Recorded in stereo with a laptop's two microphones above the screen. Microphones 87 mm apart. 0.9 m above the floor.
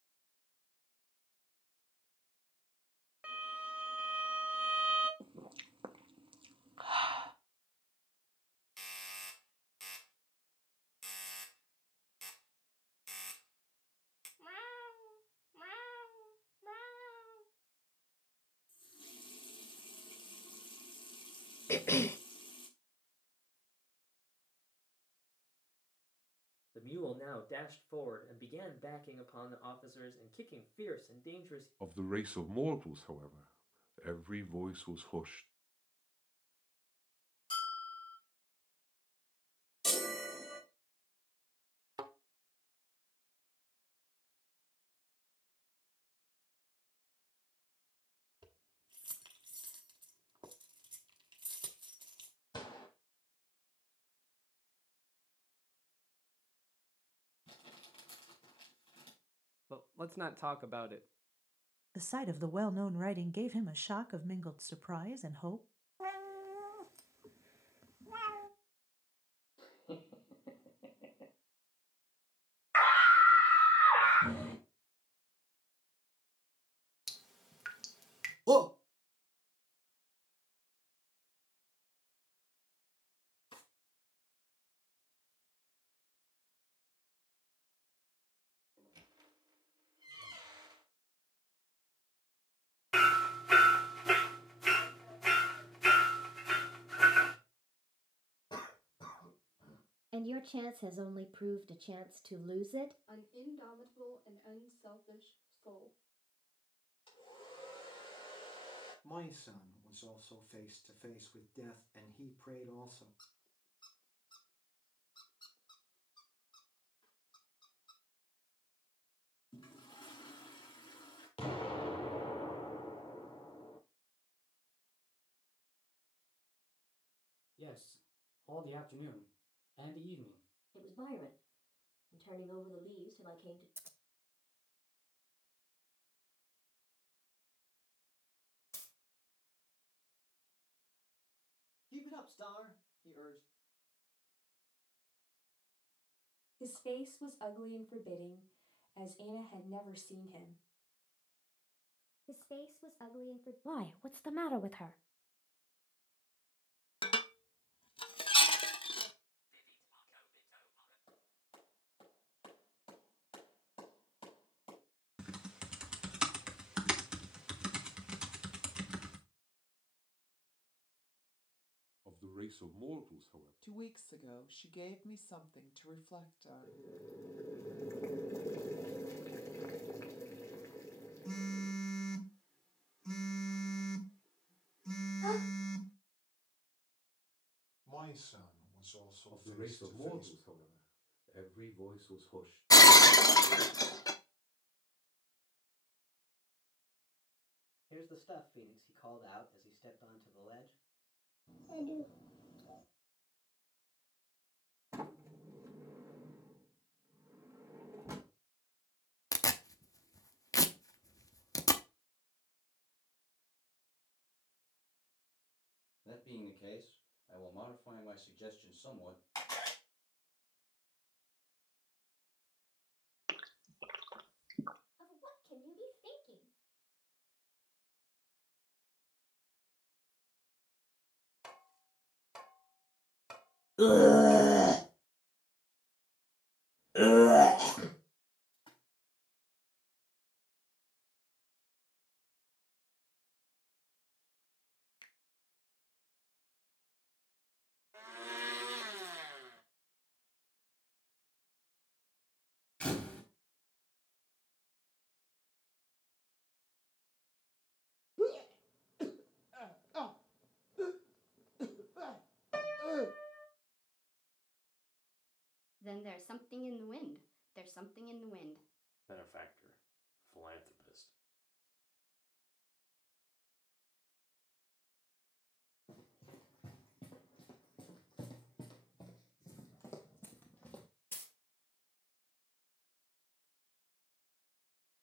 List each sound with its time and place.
3.2 s a violin: 15° right (ahead or behind), 1.0 m
5.2 s a pop: 65° right (ahead or behind), 0.5 m
8.8 s a doorbell: 5° left (ahead or behind), 1.0 m
14.4 s a cat meowing: 20° left (ahead or behind), 1.5 m
18.7 s a running tap: 60° left (ahead or behind), 1.3 m
21.7 s a cough: 30° left (ahead or behind), 0.5 m
26.8 s a man speaking: 35° left (ahead or behind), 1.8 m
31.8 s a man speaking: 15° right (ahead or behind), 0.9 m
37.5 s a bell: 65° left (ahead or behind), 2.5 m
39.8 s a chime: 5° left (ahead or behind), 2 m
42.0 s a thud: 45° right (ahead or behind), 0.7 m
48.4 s keys jangling: 55° right (ahead or behind), 1.1 m
52.5 s a gunshot: 50° left (ahead or behind), 1.8 m
57.5 s crumpling: 85° left, 4 m
59.7 s a man speaking: 25° right (ahead or behind), 0.6 m
62.0 s a woman speaking: 25° right (ahead or behind), 0.6 m
66.0 s a cat meowing: 30° right (ahead or behind), 0.6 m
69.6 s laughter: 55° left (ahead or behind), 1.1 m
72.7 s a scream: 25° left (ahead or behind), 2.5 m
77.1 s dripping: centre (ahead or behind), 1.4 m
78.5 s a shout: 45° right (ahead or behind), 0.6 m
83.5 s a drawer: 70° left (ahead or behind), 5 m
88.8 s a squeak: 45° right (ahead or behind), 1.7 m
92.9 s hammering: centre (ahead or behind), 1.3 m
98.5 s a cough: 60° left (ahead or behind), 3.5 m
100.1 s a woman speaking: 60° right (ahead or behind), 0.7 m
103.1 s a woman speaking: 75° left (ahead or behind), 5 m
107.1 s a hair dryer: 75° left (ahead or behind), 4 m
109.0 s a man speaking: 20° left (ahead or behind), 1.9 m
113.2 s a squeak: 55° left (ahead or behind), 1.2 m
119.5 s a toilet flushing: 60° left (ahead or behind), 3 m
121.4 s an explosion: 75° left (ahead or behind), 1.7 m
127.6 s a man speaking: 75° left (ahead or behind), 3 m
130.7 s a woman speaking: 70° left (ahead or behind), 5 m
133.8 s scissors: 25° right (ahead or behind), 0.8 m
138.7 s a dropped coin: 30° left (ahead or behind), 1.6 m
141.9 s a man speaking: 70° left (ahead or behind), 3 m
146.6 s a woman speaking: 65° left (ahead or behind), 3 m
152.3 s a woman speaking: 35° left (ahead or behind), 0.8 m
153.7 s a woman speaking: 15° left (ahead or behind), 0.5 m
157.0 s dishes clattering: 70° left (ahead or behind), 0.6 m
159.5 s whispering: 30° left (ahead or behind), 0.8 m
161.1 s a clap: 85° left, 5.5 m
165.2 s typing on a keyboard: 10° right (ahead or behind), 1.3 m
172.1 s a man speaking: 65° right (ahead or behind), 1.0 m
173.6 s a woman speaking: 65° left (ahead or behind), 1.1 m
176.6 s boiling: 30° left (ahead or behind), 1.6 m
181.2 s a phone buzzing: 5° left (ahead or behind), 0.9 m
185.2 s a gasp: 70° left (ahead or behind), 5 m
187.9 s a man speaking: 75° left (ahead or behind), 4.5 m
189.3 s a man speaking: 65° left (ahead or behind), 2.5 m
192.7 s breaking glass: 40° left (ahead or behind), 0.5 m
197.9 s a man speaking: 70° left (ahead or behind), 4.5 m
201.5 s a child speaking: 75° left (ahead or behind), 4 m
204.9 s a sliding door: 30° right (ahead or behind), 1.1 m
209.3 s tearing paper: 40° left (ahead or behind), 0.6 m
216.1 s a man speaking: 75° left (ahead or behind), 3.5 m
219.3 s a camera shutter: 45° left (ahead or behind), 2.5 m
223.3 s a gasp: 45° right (ahead or behind), 0.7 m
225.0 s a woman speaking: 80° left, 4.5 m
231.4 s tapping: 10° right (ahead or behind), 2 m
233.8 s a scream: 35° left (ahead or behind), 0.9 m
238.5 s a splash: 75° left (ahead or behind), 5 m
245.0 s a finger snap: 55° left (ahead or behind), 0.7 m
247.9 s a blender: 25° right (ahead or behind), 0.9 m
252.8 s a camera shutter: 15° left (ahead or behind), 1.7 m
258.2 s a shout: centre (ahead or behind), 0.5 m
262.5 s a piano: 10° left (ahead or behind), 0.9 m
265.8 s a woman speaking: 10° left (ahead or behind), 1.9 m
269.1 s a man speaking: 35° left (ahead or behind), 2.5 m
275.9 s running footsteps: 75° left (ahead or behind), 3.5 m; by 280.9 s 15° left (ahead or behind), 2 m
281.1 s a dropped coin: 25° left (ahead or behind), 1.9 m